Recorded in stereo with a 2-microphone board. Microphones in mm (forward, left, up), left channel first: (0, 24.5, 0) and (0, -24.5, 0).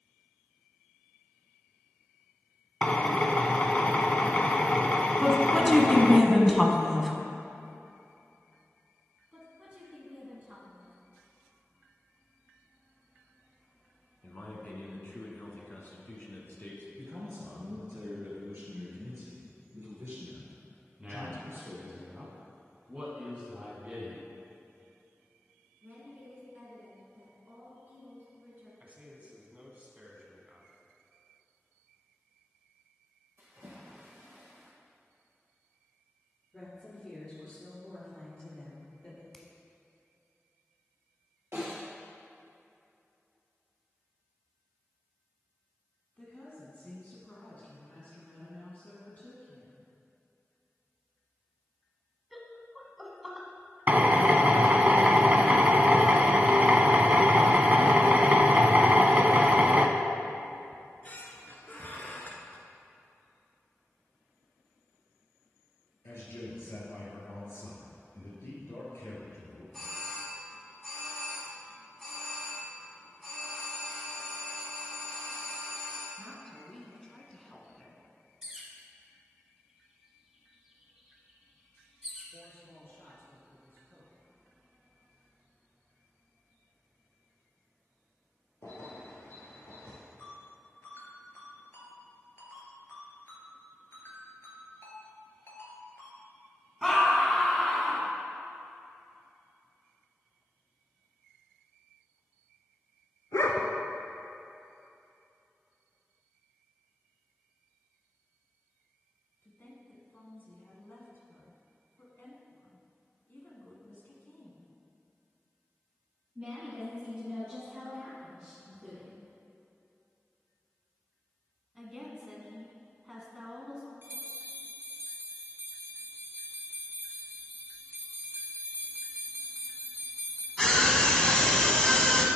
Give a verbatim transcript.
What, what do you think we have been talking of? What, what do you think we have been talking of? In my opinion, a true and healthy constitution of the states becomes a military revolutionary unity, little visionary. Now, what is thy bidding? When it is evident that all evils which are... I say this is no disparagement of it. Threats and fears were so horrifying to them that... The cousin seemed surprised when Master Man announced they overtook him. As Jane sat by her outside in the deep dark carriage road, not till we have tried to help him. Four small shots went through his coat. To think that Fonzie had left her for anyone, even good Mister King. Mammy doesn't seem to know just how it happened, she concluded. Again, said he, hast thou almost...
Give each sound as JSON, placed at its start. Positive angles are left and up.
{"t": 2.8, "sound": "a drill", "side_deg": 25, "distance_m": 0.5}
{"t": 5.2, "sound": "a woman speaking", "side_deg": 5, "distance_m": 1.0}
{"t": 9.3, "sound": "a woman speaking", "side_deg": -20, "distance_m": 1.3}
{"t": 14.2, "sound": "a man speaking", "side_deg": 35, "distance_m": 1.5}
{"t": 17.0, "sound": "a man speaking", "side_deg": -55, "distance_m": 2.5}
{"t": 21.0, "sound": "a man speaking", "side_deg": -25, "distance_m": 1.6}
{"t": 25.8, "sound": "a woman speaking", "side_deg": -40, "distance_m": 2.0}
{"t": 28.8, "sound": "a man speaking", "side_deg": -30, "distance_m": 1.1}
{"t": 33.4, "sound": "a splash", "side_deg": -55, "distance_m": 2.5}
{"t": 36.5, "sound": "a woman speaking", "side_deg": 20, "distance_m": 3.0}
{"t": 39.3, "sound": "a finger snap", "side_deg": 5, "distance_m": 0.9}
{"t": 41.5, "sound": "a snare drum", "side_deg": -55, "distance_m": 3.0}
{"t": 46.2, "sound": "a woman speaking", "side_deg": 30, "distance_m": 1.7}
{"t": 52.3, "sound": "laughter", "side_deg": -5, "distance_m": 1.1}
{"t": 53.9, "sound": "a drill", "side_deg": -30, "distance_m": 0.6}
{"t": 60.7, "sound": "a squeak", "side_deg": 35, "distance_m": 1.1}
{"t": 66.0, "sound": "a man speaking", "side_deg": 55, "distance_m": 2.5}
{"t": 69.7, "sound": "a doorbell", "side_deg": 5, "distance_m": 2.0}
{"t": 76.2, "sound": "a woman speaking", "side_deg": 15, "distance_m": 1.5}
{"t": 78.4, "sound": "a bird", "side_deg": -10, "distance_m": 1.1}
{"t": 82.3, "sound": "a man speaking", "side_deg": 35, "distance_m": 2.5}
{"t": 88.6, "sound": "keys jangling", "side_deg": 70, "distance_m": 3.0}
{"t": 90.2, "sound": "a ringtone", "side_deg": 50, "distance_m": 1.8}
{"t": 96.8, "sound": "a scream", "side_deg": 10, "distance_m": 1.7}
{"t": 103.3, "sound": "a dog barking", "side_deg": 70, "distance_m": 0.8}
{"t": 109.4, "sound": "a woman speaking", "side_deg": 40, "distance_m": 1.5}
{"t": 116.3, "sound": "a woman speaking", "side_deg": -20, "distance_m": 2.0}
{"t": 121.8, "sound": "a woman speaking", "side_deg": -15, "distance_m": 1.2}
{"t": 124.0, "sound": "a bell", "side_deg": -45, "distance_m": 1.1}
{"t": 130.6, "sound": "a scream", "side_deg": 20, "distance_m": 1.1}